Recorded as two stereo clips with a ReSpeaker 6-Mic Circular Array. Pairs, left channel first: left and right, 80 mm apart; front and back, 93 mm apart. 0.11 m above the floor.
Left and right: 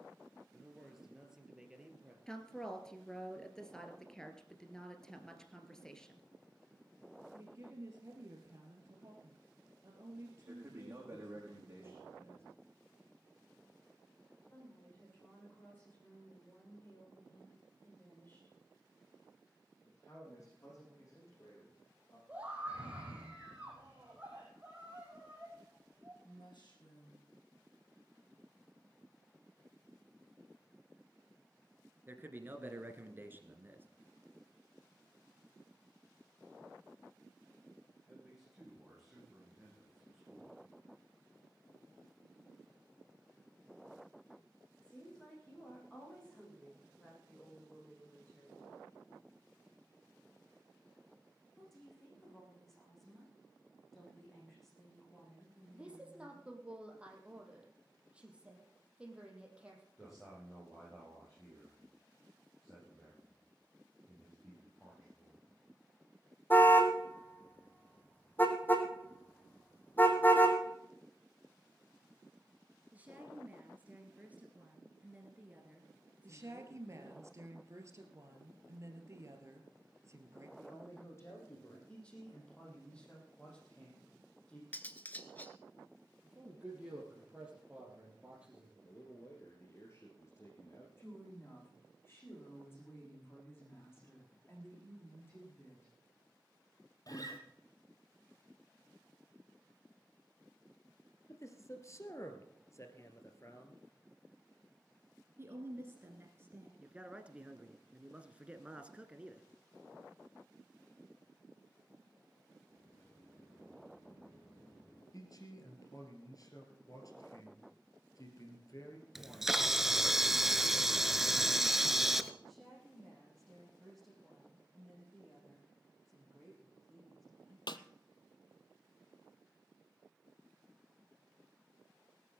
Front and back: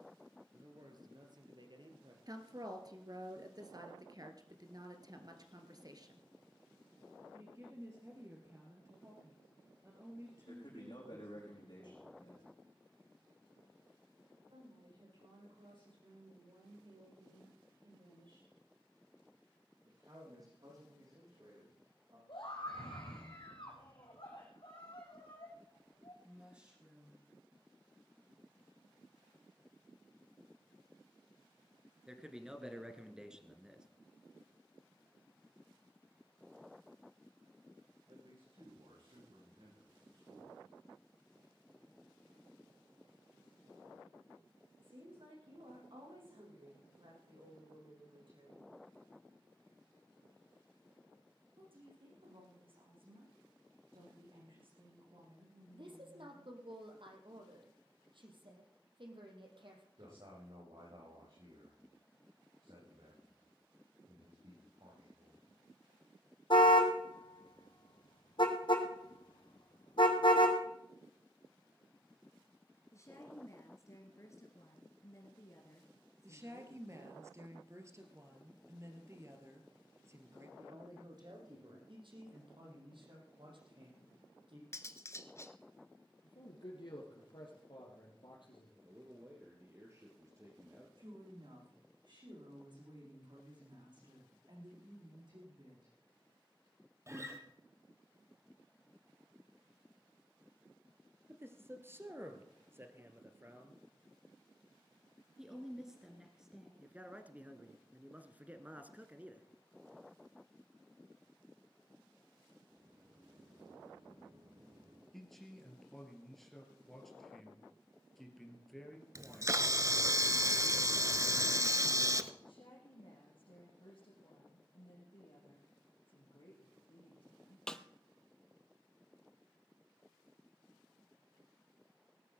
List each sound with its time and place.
0.5 s a man speaking: 175° right, 2.5 m; by 2.2 s 165° right, 3 m
2.3 s a woman speaking: 170° left, 1.7 m
7.3 s a woman speaking: 130° right, 2.5 m
10.4 s a man speaking: 35° right, 5 m
14.5 s a woman speaking: 155° left, 9.5 m
19.8 s a man speaking: 145° left, 6.5 m
22.3 s a scream: 15° right, 5 m
26.2 s a woman speaking: 105° left, 3.5 m
32.1 s a man speaking: 105° right, 1.5 m
38.1 s a man speaking: 175° right, 6.5 m
44.8 s a woman speaking: 170° left, 8.5 m
51.6 s a woman speaking: straight behind, 8.5 m
55.7 s a woman speaking: 165° right, 3.5 m
60.0 s a man speaking: straight behind, 8 m
66.5 s a car horn: 25° left, 2 m
72.9 s a woman speaking: 30° right, 1.8 m
76.2 s a woman speaking: 130° right, 2 m
80.6 s a woman speaking: 145° left, 5 m
81.9 s a man speaking: 165° left, 5 m
84.7 s cutlery clinking: 35° left, 0.8 m
86.2 s a man speaking: 15° right, 3 m
88.8 s a man speaking: 135° left, 2.5 m
91.0 s a woman speaking: 150° left, 8 m
97.1 s a guitar: 125° left, 1.7 m
101.3 s a man speaking: 125° left, 1.8 m
105.4 s a woman speaking: 100° right, 1.7 m
106.8 s a man speaking: 140° right, 1.2 m
112.7 s a sliding door: 155° left, 5.5 m
115.1 s a man speaking: 90° left, 2.5 m
119.2 s a camera shutter: 170° right, 0.7 m
122.4 s a woman speaking: 5° left, 3.5 m
127.7 s a snare drum: 80° left, 0.7 m